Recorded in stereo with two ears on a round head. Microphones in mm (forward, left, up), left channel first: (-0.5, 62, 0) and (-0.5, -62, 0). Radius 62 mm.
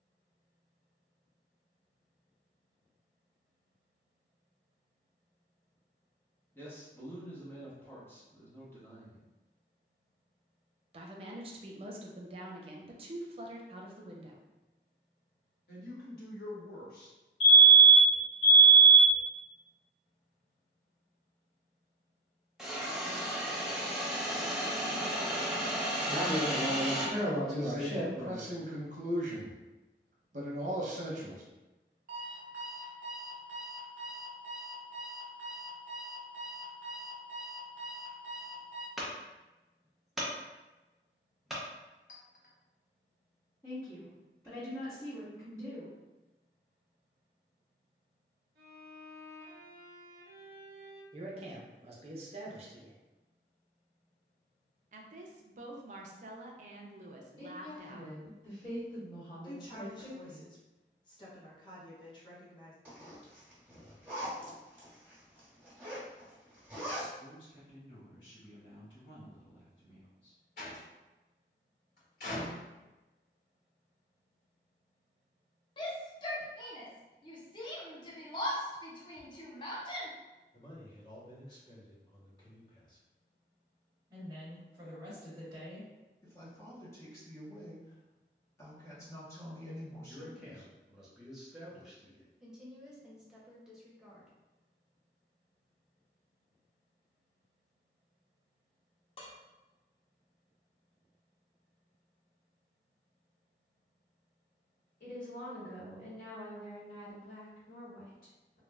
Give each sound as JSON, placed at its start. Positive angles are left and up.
{"t": 6.5, "sound": "a man speaking", "side_deg": 15, "distance_m": 1.1}
{"t": 10.9, "sound": "a woman speaking", "side_deg": -40, "distance_m": 0.5}
{"t": 15.7, "sound": "a woman speaking", "side_deg": 80, "distance_m": 1.3}
{"t": 17.4, "sound": "a fire alarm", "side_deg": 40, "distance_m": 1.7}
{"t": 22.6, "sound": "a hiss", "side_deg": -5, "distance_m": 0.6}
{"t": 26.1, "sound": "a man speaking", "side_deg": 20, "distance_m": 1.1}
{"t": 27.4, "sound": "a man speaking", "side_deg": -60, "distance_m": 0.8}
{"t": 32.1, "sound": "an alarm clock", "side_deg": -60, "distance_m": 1.1}
{"t": 39.0, "sound": "a clunk", "side_deg": 0, "distance_m": 0.6}
{"t": 42.1, "sound": "a clink", "side_deg": 65, "distance_m": 0.6}
{"t": 43.6, "sound": "a woman speaking", "side_deg": 15, "distance_m": 1.1}
{"t": 48.5, "sound": "a violin", "side_deg": -25, "distance_m": 1.3}
{"t": 51.1, "sound": "a man speaking", "side_deg": -45, "distance_m": 0.7}
{"t": 54.9, "sound": "a woman speaking", "side_deg": -55, "distance_m": 0.5}
{"t": 57.4, "sound": "a woman speaking", "side_deg": 30, "distance_m": 1.2}
{"t": 59.4, "sound": "a woman speaking", "side_deg": 35, "distance_m": 0.8}
{"t": 62.9, "sound": "a zipper", "side_deg": -10, "distance_m": 1.2}
{"t": 67.2, "sound": "a man speaking", "side_deg": 35, "distance_m": 1.7}
{"t": 70.6, "sound": "a door slam", "side_deg": 80, "distance_m": 1.7}
{"t": 75.8, "sound": "a shout", "side_deg": 35, "distance_m": 0.7}
{"t": 80.5, "sound": "a man speaking", "side_deg": 30, "distance_m": 0.9}
{"t": 84.1, "sound": "a woman speaking", "side_deg": -25, "distance_m": 1.1}
{"t": 86.2, "sound": "a man speaking", "side_deg": 20, "distance_m": 0.9}
{"t": 90.1, "sound": "a man speaking", "side_deg": -5, "distance_m": 0.7}
{"t": 92.4, "sound": "a woman speaking", "side_deg": -5, "distance_m": 0.8}
{"t": 99.2, "sound": "dishes clattering", "side_deg": 40, "distance_m": 0.6}
{"t": 105.0, "sound": "a woman speaking", "side_deg": 65, "distance_m": 1.5}